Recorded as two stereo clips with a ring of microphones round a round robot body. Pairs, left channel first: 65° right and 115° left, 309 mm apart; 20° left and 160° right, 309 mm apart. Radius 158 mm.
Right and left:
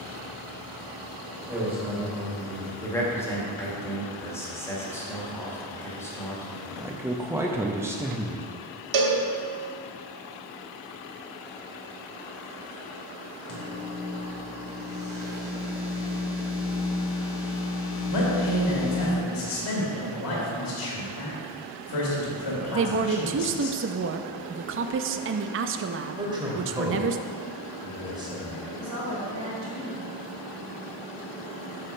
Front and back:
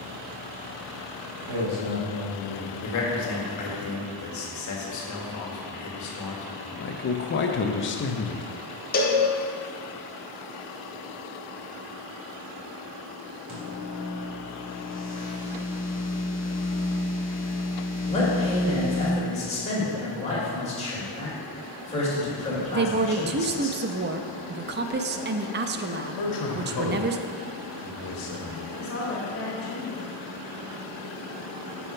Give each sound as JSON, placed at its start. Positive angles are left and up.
{"t": 1.5, "sound": "a man speaking", "azimuth_deg": -165, "distance_m": 3.5}
{"t": 2.8, "sound": "a man speaking", "azimuth_deg": 15, "distance_m": 1.7}
{"t": 6.8, "sound": "a man speaking", "azimuth_deg": 35, "distance_m": 0.7}
{"t": 8.9, "sound": "a cowbell", "azimuth_deg": 85, "distance_m": 1.1}
{"t": 13.5, "sound": "a microwave", "azimuth_deg": -95, "distance_m": 3.0}
{"t": 18.1, "sound": "a man speaking", "azimuth_deg": -45, "distance_m": 2.5}
{"t": 22.7, "sound": "a woman speaking", "azimuth_deg": 155, "distance_m": 0.5}
{"t": 26.2, "sound": "a man speaking", "azimuth_deg": 35, "distance_m": 1.7}
{"t": 28.7, "sound": "a woman speaking", "azimuth_deg": 85, "distance_m": 3.5}